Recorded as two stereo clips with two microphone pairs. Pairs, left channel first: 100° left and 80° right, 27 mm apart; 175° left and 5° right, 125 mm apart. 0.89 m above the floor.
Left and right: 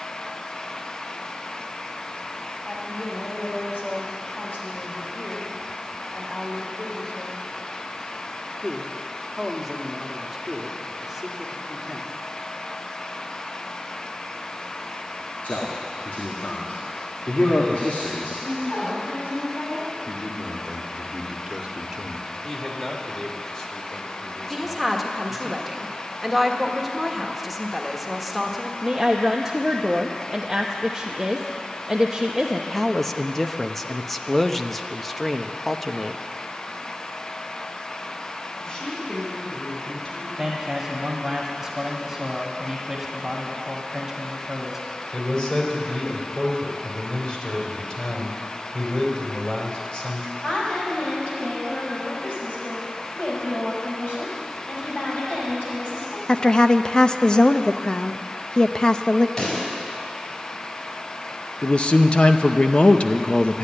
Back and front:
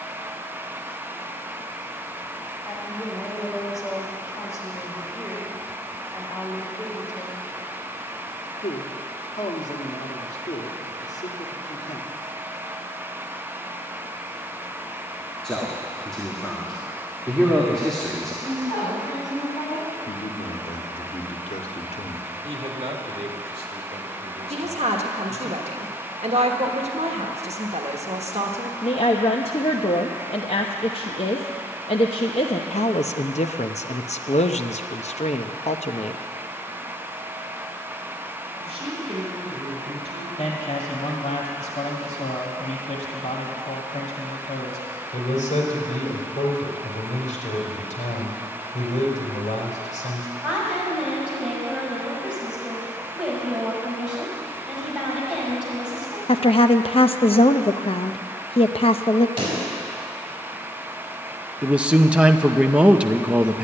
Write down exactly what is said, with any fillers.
And you know, there was a fascinating theory on how creation could holds in the mind of spirit a secret content. So, continued Franz, the hero of histories. He did not want them to be the first return. He had not been able to sleep on the previous. He has had a country wedding, and I've got rid of my house to some fellows who are starting. May I run to your door and ask if she is? And if she isn't? Callous indifference and explosions from strain alternate. Phantasm, one glance swelling the soil beneath which the body of Paul Frenchman reposed. There was said to be a portrait of a minister of the town who lived in the last century. I have a man to make for a river for sister, with your permission, and he bowed again to Missus Frenchman. After having passed the zone of the crowd, he had passed the liquid. It was soon time for Grimaud to recall the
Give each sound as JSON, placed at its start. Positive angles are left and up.
{"t": 2.6, "sound": "a woman speaking", "azimuth_deg": 110, "distance_m": 4.0}
{"t": 8.6, "sound": "a man speaking", "azimuth_deg": -170, "distance_m": 1.7}
{"t": 15.4, "sound": "a man speaking", "azimuth_deg": 90, "distance_m": 1.9}
{"t": 18.4, "sound": "a woman speaking", "azimuth_deg": 110, "distance_m": 7.0}
{"t": 20.1, "sound": "a man speaking", "azimuth_deg": -150, "distance_m": 1.5}
{"t": 22.4, "sound": "a man speaking", "azimuth_deg": 35, "distance_m": 2.0}
{"t": 24.5, "sound": "a woman speaking", "azimuth_deg": 5, "distance_m": 1.4}
{"t": 28.8, "sound": "a woman speaking", "azimuth_deg": -160, "distance_m": 0.8}
{"t": 32.7, "sound": "a man speaking", "azimuth_deg": 180, "distance_m": 0.8}
{"t": 38.6, "sound": "a woman speaking", "azimuth_deg": 40, "distance_m": 4.0}
{"t": 40.4, "sound": "a man speaking", "azimuth_deg": -165, "distance_m": 1.9}
{"t": 45.1, "sound": "a man speaking", "azimuth_deg": 155, "distance_m": 3.5}
{"t": 50.4, "sound": "a woman speaking", "azimuth_deg": 80, "distance_m": 5.5}
{"t": 56.3, "sound": "a woman speaking", "azimuth_deg": 155, "distance_m": 0.6}
{"t": 59.4, "sound": "a pop", "azimuth_deg": 45, "distance_m": 4.5}
{"t": 61.6, "sound": "a man speaking", "azimuth_deg": 75, "distance_m": 0.8}